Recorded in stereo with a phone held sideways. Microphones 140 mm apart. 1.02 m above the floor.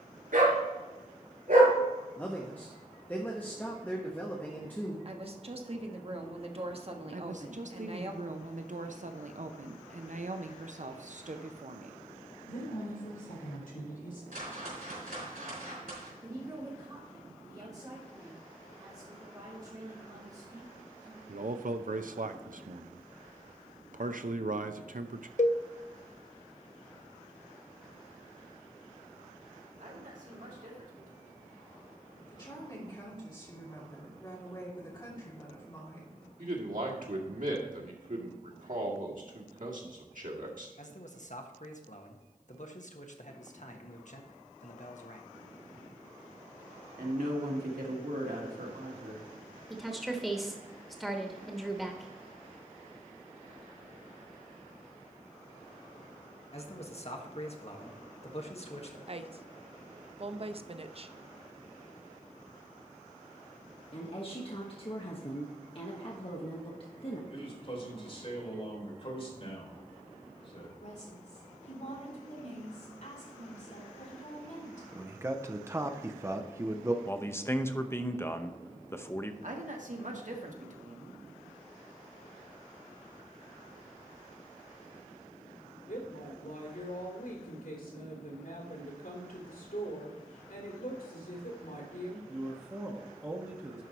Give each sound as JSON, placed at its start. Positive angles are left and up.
{"t": 0.3, "sound": "a dog barking", "side_deg": -70, "distance_m": 4.0}
{"t": 2.2, "sound": "a man speaking", "side_deg": 10, "distance_m": 1.1}
{"t": 5.0, "sound": "a woman speaking", "side_deg": -45, "distance_m": 1.2}
{"t": 7.1, "sound": "a woman speaking", "side_deg": -60, "distance_m": 0.7}
{"t": 12.5, "sound": "a woman speaking", "side_deg": 75, "distance_m": 4.0}
{"t": 14.3, "sound": "a whoosh", "side_deg": -80, "distance_m": 4.5}
{"t": 16.2, "sound": "a woman speaking", "side_deg": -25, "distance_m": 3.0}
{"t": 21.3, "sound": "a man speaking", "side_deg": -70, "distance_m": 0.6}
{"t": 25.4, "sound": "a cowbell", "side_deg": 55, "distance_m": 0.6}
{"t": 29.8, "sound": "a man speaking", "side_deg": -70, "distance_m": 3.5}
{"t": 32.3, "sound": "a woman speaking", "side_deg": 30, "distance_m": 3.0}
{"t": 36.4, "sound": "a man speaking", "side_deg": -70, "distance_m": 2.0}
{"t": 40.8, "sound": "a man speaking", "side_deg": 60, "distance_m": 1.3}
{"t": 47.0, "sound": "a woman speaking", "side_deg": -80, "distance_m": 2.0}
{"t": 49.7, "sound": "a woman speaking", "side_deg": 0, "distance_m": 1.0}
{"t": 56.5, "sound": "a man speaking", "side_deg": 45, "distance_m": 1.5}
{"t": 59.1, "sound": "a woman speaking", "side_deg": -45, "distance_m": 0.6}
{"t": 63.9, "sound": "a woman speaking", "side_deg": 40, "distance_m": 1.3}
{"t": 67.3, "sound": "a man speaking", "side_deg": 40, "distance_m": 3.5}
{"t": 70.8, "sound": "a woman speaking", "side_deg": 60, "distance_m": 4.5}
{"t": 74.9, "sound": "a man speaking", "side_deg": -20, "distance_m": 0.7}
{"t": 77.0, "sound": "a man speaking", "side_deg": 15, "distance_m": 0.8}
{"t": 79.4, "sound": "a man speaking", "side_deg": -60, "distance_m": 1.5}
{"t": 85.9, "sound": "a woman speaking", "side_deg": 80, "distance_m": 3.5}
{"t": 92.3, "sound": "a man speaking", "side_deg": -20, "distance_m": 1.0}